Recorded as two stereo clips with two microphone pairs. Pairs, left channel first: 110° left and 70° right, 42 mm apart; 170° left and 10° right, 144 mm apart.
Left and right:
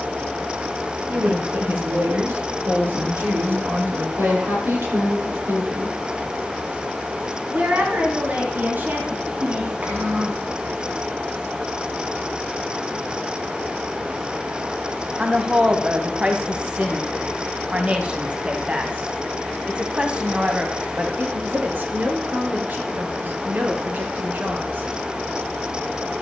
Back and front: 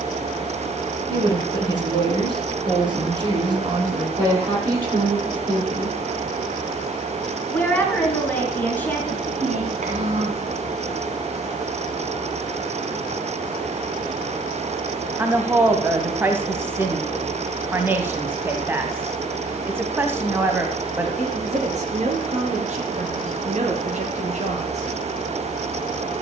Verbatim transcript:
Wood and his lawyers, Poles and Jews, armed and play a happy eternal conclusion. Wherever in the lake the enchanted king is found. On the whole, though, the crisis sinned. Our nations pay fast. It's a question, however, whether it exhibits no clouded cheekbones, no projecting jaws.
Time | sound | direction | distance
1.1 | a woman speaking | 60° right | 3 m
4.2 | a woman speaking | 65° right | 7 m
7.5 | a woman speaking | 110° right | 3 m
9.4 | a child speaking | 30° right | 1.5 m
15.2 | a woman speaking | 65° right | 1.2 m
21.2 | a woman speaking | 40° right | 3 m